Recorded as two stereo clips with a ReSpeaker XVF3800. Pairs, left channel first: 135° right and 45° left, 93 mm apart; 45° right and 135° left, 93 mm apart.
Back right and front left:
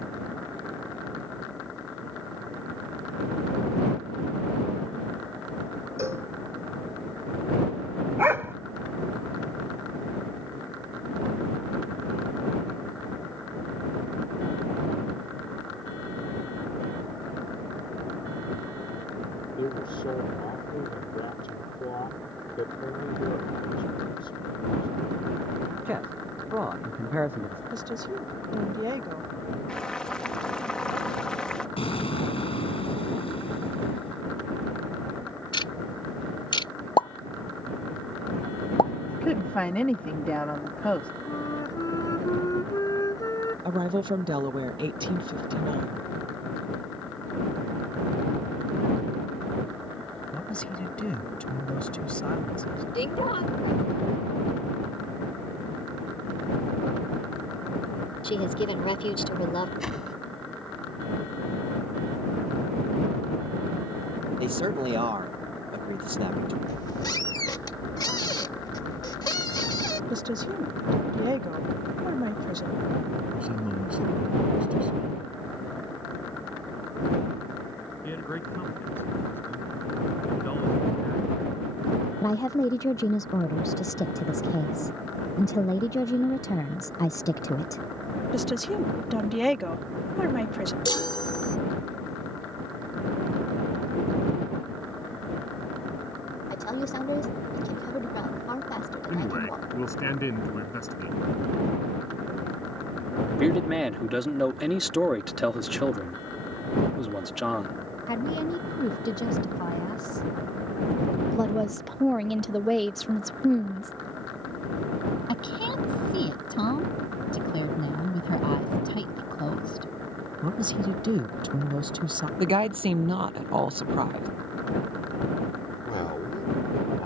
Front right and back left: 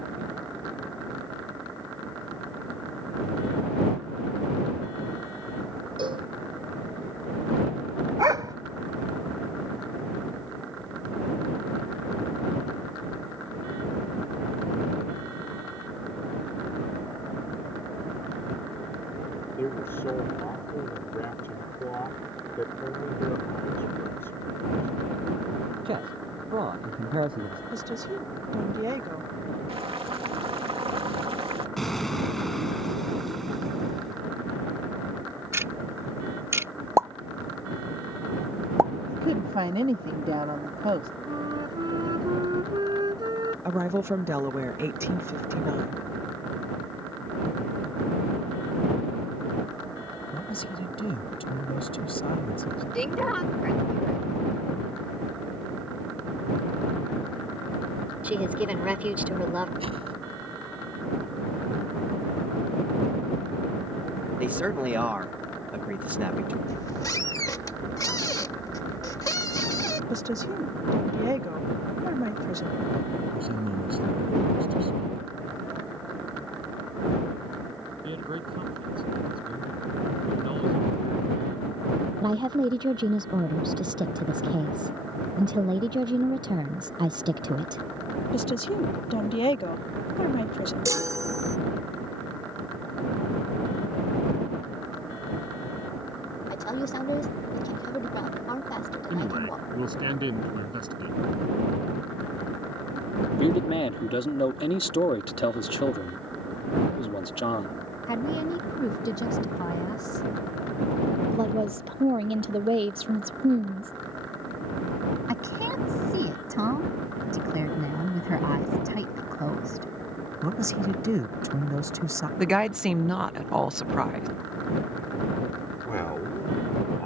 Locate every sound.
6.0 s a cowbell: 105° left
8.2 s a dog barking: 105° left
19.6 s a man speaking: 110° right
25.9 s a man speaking: 115° left
27.7 s a woman speaking: 85° left
29.7 s boiling: 145° left
31.8 s an explosion: 135° right
35.5 s ticking: 165° right
37.0 s a pop: 165° right
39.1 s a woman speaking: 150° left
41.3 s a flute: 175° left
43.6 s a woman speaking: 75° left
50.3 s a man speaking: 60° right
52.9 s a woman speaking: 125° right
58.2 s a woman speaking: 150° right
59.8 s a whoosh: 130° left
64.4 s a man speaking: 60° left
66.7 s a squeak: 95° right
70.1 s a woman speaking: 85° left
73.3 s a man speaking: 120° left
78.0 s a man speaking: 155° left
82.2 s a woman speaking: 175° left
88.3 s a woman speaking: 45° right
90.8 s a chime: 170° right
96.5 s a woman speaking: 90° right
99.1 s a man speaking: 165° left
103.4 s a man speaking: 40° right
108.1 s a woman speaking: 90° right
111.3 s a woman speaking: 135° left
115.3 s a woman speaking: 165° right
120.4 s a man speaking: 75° left
122.4 s a woman speaking: 55° left
125.8 s a man speaking: 110° right